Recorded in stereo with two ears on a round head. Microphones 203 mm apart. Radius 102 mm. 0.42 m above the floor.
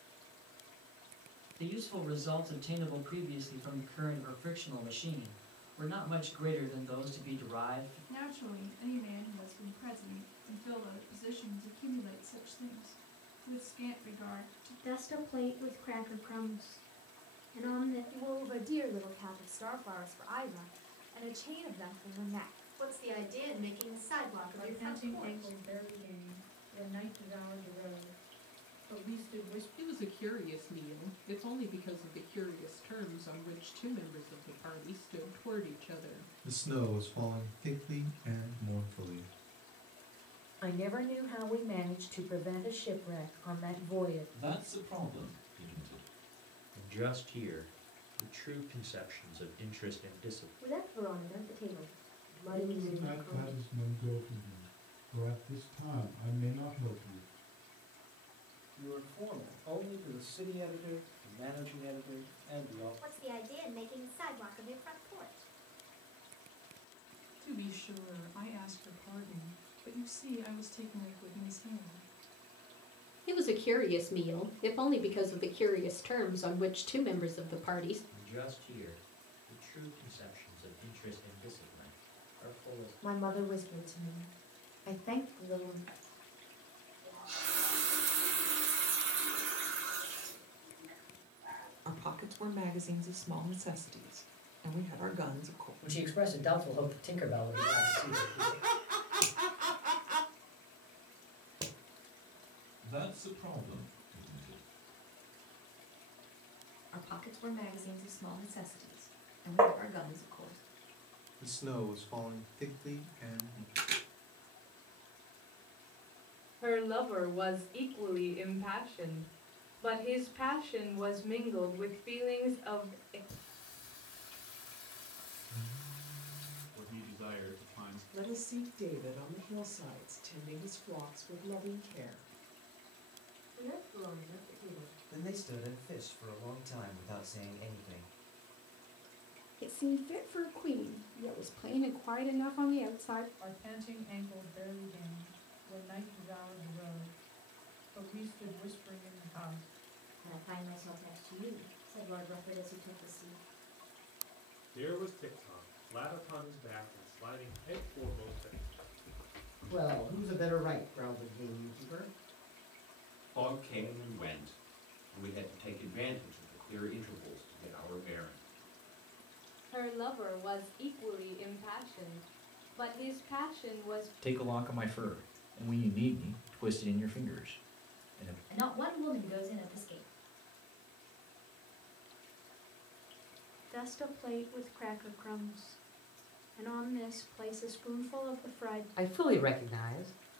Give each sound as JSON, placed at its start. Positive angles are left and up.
{"t": 1.6, "sound": "a man speaking", "side_deg": -75, "distance_m": 3.0}
{"t": 8.1, "sound": "a woman speaking", "side_deg": 70, "distance_m": 2.5}
{"t": 14.8, "sound": "a woman speaking", "side_deg": 45, "distance_m": 1.2}
{"t": 18.1, "sound": "a woman speaking", "side_deg": -15, "distance_m": 0.9}
{"t": 22.8, "sound": "a woman speaking", "side_deg": -60, "distance_m": 3.0}
{"t": 24.6, "sound": "a woman speaking", "side_deg": -55, "distance_m": 2.0}
{"t": 29.8, "sound": "a woman speaking", "side_deg": 70, "distance_m": 2.0}
{"t": 36.4, "sound": "a man speaking", "side_deg": -60, "distance_m": 2.0}
{"t": 40.6, "sound": "a woman speaking", "side_deg": 10, "distance_m": 1.5}
{"t": 44.3, "sound": "a man speaking", "side_deg": -30, "distance_m": 1.9}
{"t": 46.8, "sound": "a man speaking", "side_deg": -45, "distance_m": 1.2}
{"t": 50.6, "sound": "a woman speaking", "side_deg": 5, "distance_m": 1.4}
{"t": 52.5, "sound": "a man speaking", "side_deg": -50, "distance_m": 3.5}
{"t": 58.8, "sound": "a man speaking", "side_deg": -25, "distance_m": 1.7}
{"t": 63.0, "sound": "a woman speaking", "side_deg": -5, "distance_m": 1.5}
{"t": 67.4, "sound": "a woman speaking", "side_deg": 15, "distance_m": 1.4}
{"t": 73.3, "sound": "a woman speaking", "side_deg": 25, "distance_m": 0.8}
{"t": 78.1, "sound": "a man speaking", "side_deg": 55, "distance_m": 3.0}
{"t": 83.0, "sound": "a woman speaking", "side_deg": 35, "distance_m": 1.7}
{"t": 85.9, "sound": "a running tap", "side_deg": -55, "distance_m": 1.3}
{"t": 91.8, "sound": "a woman speaking", "side_deg": -30, "distance_m": 0.9}
{"t": 95.8, "sound": "a man speaking", "side_deg": 35, "distance_m": 1.6}
{"t": 97.5, "sound": "laughter", "side_deg": -35, "distance_m": 1.3}
{"t": 99.2, "sound": "a finger snap", "side_deg": -20, "distance_m": 1.3}
{"t": 102.8, "sound": "a man speaking", "side_deg": -45, "distance_m": 3.0}
{"t": 106.9, "sound": "a woman speaking", "side_deg": 50, "distance_m": 2.0}
{"t": 109.6, "sound": "tapping", "side_deg": -15, "distance_m": 1.4}
{"t": 111.4, "sound": "a man speaking", "side_deg": 0, "distance_m": 1.4}
{"t": 113.8, "sound": "a camera shutter", "side_deg": -45, "distance_m": 1.4}
{"t": 116.6, "sound": "a woman speaking", "side_deg": 0, "distance_m": 1.5}
{"t": 123.3, "sound": "singing", "side_deg": 70, "distance_m": 3.0}
{"t": 126.8, "sound": "a man speaking", "side_deg": -65, "distance_m": 3.0}
{"t": 128.1, "sound": "a woman speaking", "side_deg": -40, "distance_m": 1.4}
{"t": 133.6, "sound": "a woman speaking", "side_deg": -70, "distance_m": 3.0}
{"t": 135.1, "sound": "a man speaking", "side_deg": 15, "distance_m": 1.8}
{"t": 139.6, "sound": "a woman speaking", "side_deg": 20, "distance_m": 0.8}
{"t": 143.4, "sound": "a woman speaking", "side_deg": 0, "distance_m": 1.9}
{"t": 150.2, "sound": "a woman speaking", "side_deg": -60, "distance_m": 1.6}
{"t": 154.8, "sound": "a man speaking", "side_deg": 55, "distance_m": 2.0}
{"t": 157.5, "sound": "running footsteps", "side_deg": 85, "distance_m": 3.0}
{"t": 159.7, "sound": "a man speaking", "side_deg": 55, "distance_m": 2.0}
{"t": 163.3, "sound": "a man speaking", "side_deg": 60, "distance_m": 2.5}
{"t": 169.7, "sound": "a woman speaking", "side_deg": 20, "distance_m": 0.9}
{"t": 174.2, "sound": "a man speaking", "side_deg": 0, "distance_m": 1.3}
{"t": 178.5, "sound": "a woman speaking", "side_deg": 55, "distance_m": 2.5}
{"t": 183.7, "sound": "a woman speaking", "side_deg": 5, "distance_m": 1.1}
{"t": 189.0, "sound": "a man speaking", "side_deg": 20, "distance_m": 0.9}